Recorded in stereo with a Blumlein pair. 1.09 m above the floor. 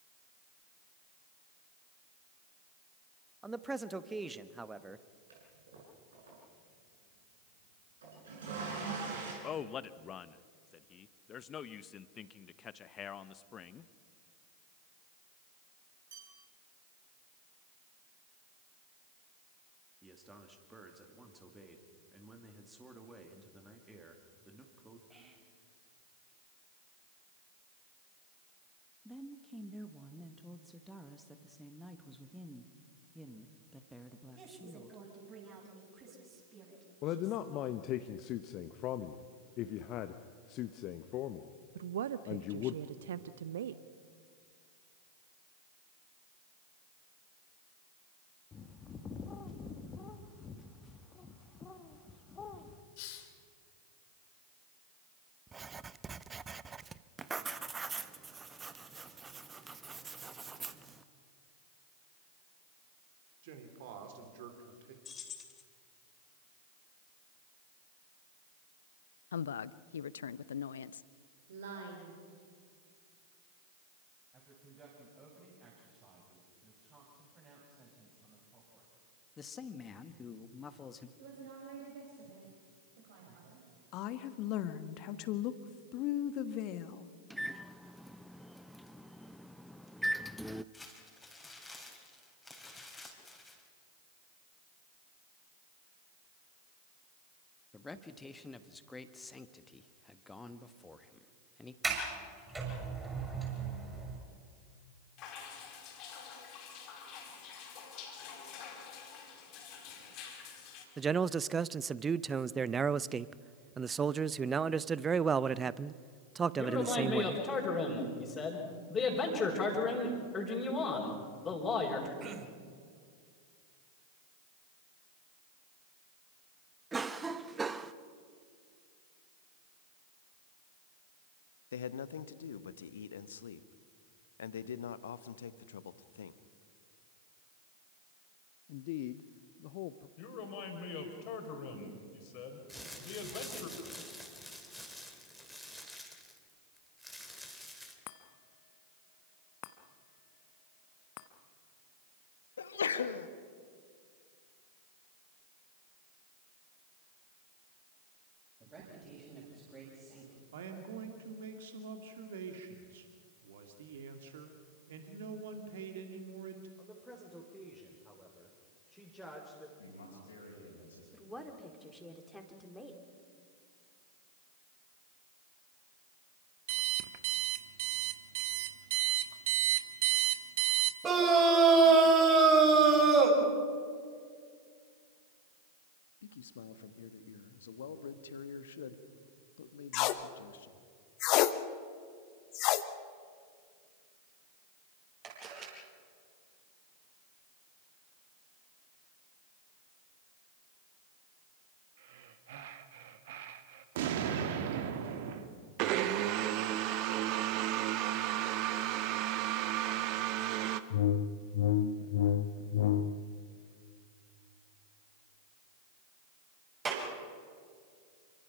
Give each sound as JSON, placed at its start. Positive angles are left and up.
{"t": 3.4, "sound": "a man speaking", "azimuth_deg": -10, "distance_m": 1.2}
{"t": 5.3, "sound": "a toilet flushing", "azimuth_deg": -65, "distance_m": 7.5}
{"t": 9.4, "sound": "a man speaking", "azimuth_deg": 25, "distance_m": 0.9}
{"t": 16.1, "sound": "a bell", "azimuth_deg": -60, "distance_m": 8.0}
{"t": 20.0, "sound": "a man speaking", "azimuth_deg": -10, "distance_m": 2.5}
{"t": 25.1, "sound": "whispering", "azimuth_deg": -10, "distance_m": 6.5}
{"t": 29.1, "sound": "a woman speaking", "azimuth_deg": 0, "distance_m": 1.6}
{"t": 34.4, "sound": "a woman speaking", "azimuth_deg": -30, "distance_m": 9.0}
{"t": 37.0, "sound": "a man speaking", "azimuth_deg": 35, "distance_m": 1.0}
{"t": 41.8, "sound": "a woman speaking", "azimuth_deg": -65, "distance_m": 0.7}
{"t": 48.5, "sound": "a bird", "azimuth_deg": 20, "distance_m": 2.0}
{"t": 53.0, "sound": "a hiss", "azimuth_deg": 50, "distance_m": 2.5}
{"t": 55.5, "sound": "writing", "azimuth_deg": -15, "distance_m": 0.7}
{"t": 57.2, "sound": "writing", "azimuth_deg": -15, "distance_m": 1.3}
{"t": 63.4, "sound": "a man speaking", "azimuth_deg": -50, "distance_m": 3.5}
{"t": 65.0, "sound": "keys jangling", "azimuth_deg": 20, "distance_m": 3.0}
{"t": 69.3, "sound": "a woman speaking", "azimuth_deg": 65, "distance_m": 0.6}
{"t": 71.5, "sound": "a woman speaking", "azimuth_deg": -60, "distance_m": 3.5}
{"t": 74.3, "sound": "a woman speaking", "azimuth_deg": -25, "distance_m": 6.5}
{"t": 79.4, "sound": "a man speaking", "azimuth_deg": 20, "distance_m": 1.6}
{"t": 81.2, "sound": "a woman speaking", "azimuth_deg": -55, "distance_m": 6.0}
{"t": 83.9, "sound": "a woman speaking", "azimuth_deg": 40, "distance_m": 1.5}
{"t": 87.3, "sound": "a microwave", "azimuth_deg": 0, "distance_m": 0.6}
{"t": 90.7, "sound": "crumpling", "azimuth_deg": 10, "distance_m": 4.5}
{"t": 97.7, "sound": "a man speaking", "azimuth_deg": 10, "distance_m": 1.3}
{"t": 101.8, "sound": "a sliding door", "azimuth_deg": -10, "distance_m": 7.0}
{"t": 105.2, "sound": "dripping", "azimuth_deg": 40, "distance_m": 5.0}
{"t": 111.0, "sound": "a man speaking", "azimuth_deg": -20, "distance_m": 0.7}
{"t": 116.6, "sound": "a man speaking", "azimuth_deg": 20, "distance_m": 4.5}
{"t": 122.2, "sound": "throat clearing", "azimuth_deg": -30, "distance_m": 1.9}
{"t": 126.9, "sound": "a cough", "azimuth_deg": -10, "distance_m": 1.3}
{"t": 131.7, "sound": "a man speaking", "azimuth_deg": 65, "distance_m": 1.0}
{"t": 138.7, "sound": "a man speaking", "azimuth_deg": 50, "distance_m": 0.6}
{"t": 140.2, "sound": "a man speaking", "azimuth_deg": 45, "distance_m": 4.5}
{"t": 142.7, "sound": "crumpling", "azimuth_deg": 0, "distance_m": 3.5}
{"t": 148.1, "sound": "a chime", "azimuth_deg": 45, "distance_m": 1.1}
{"t": 152.6, "sound": "a sneeze", "azimuth_deg": 70, "distance_m": 1.4}
{"t": 158.6, "sound": "a man speaking", "azimuth_deg": -20, "distance_m": 7.5}
{"t": 160.5, "sound": "a man speaking", "azimuth_deg": -60, "distance_m": 2.5}
{"t": 166.8, "sound": "a man speaking", "azimuth_deg": 0, "distance_m": 4.0}
{"t": 169.8, "sound": "a man speaking", "azimuth_deg": 70, "distance_m": 5.5}
{"t": 171.1, "sound": "a woman speaking", "azimuth_deg": 0, "distance_m": 3.5}
{"t": 176.7, "sound": "an alarm clock", "azimuth_deg": -50, "distance_m": 1.2}
{"t": 181.0, "sound": "a scream", "azimuth_deg": -20, "distance_m": 7.0}
{"t": 186.2, "sound": "a man speaking", "azimuth_deg": 65, "distance_m": 1.4}
{"t": 189.9, "sound": "tape being pulled", "azimuth_deg": 40, "distance_m": 1.1}
{"t": 195.2, "sound": "a camera shutter", "azimuth_deg": -30, "distance_m": 7.0}
{"t": 202.0, "sound": "breathing", "azimuth_deg": -55, "distance_m": 1.6}
{"t": 203.9, "sound": "an explosion", "azimuth_deg": -55, "distance_m": 2.0}
{"t": 205.8, "sound": "a blender", "azimuth_deg": -40, "distance_m": 1.2}
{"t": 210.9, "sound": "a whoosh", "azimuth_deg": 60, "distance_m": 0.9}
{"t": 216.8, "sound": "a clap", "azimuth_deg": -25, "distance_m": 6.0}